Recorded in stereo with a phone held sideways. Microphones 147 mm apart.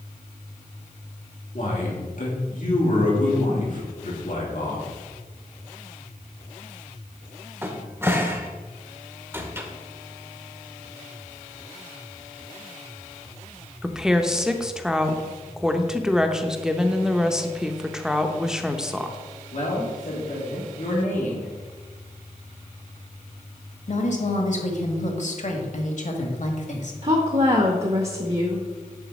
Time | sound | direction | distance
1.5 | a man speaking | 65° left (ahead or behind) | 2.5 m
7.6 | a cupboard door | 15° right (ahead or behind) | 0.8 m
13.8 | a woman speaking | 5° right (ahead or behind) | 0.6 m
19.5 | a man speaking | 55° left (ahead or behind) | 1.5 m
23.9 | a woman speaking | 55° left (ahead or behind) | 1.3 m
27.0 | a woman speaking | 45° right (ahead or behind) | 0.8 m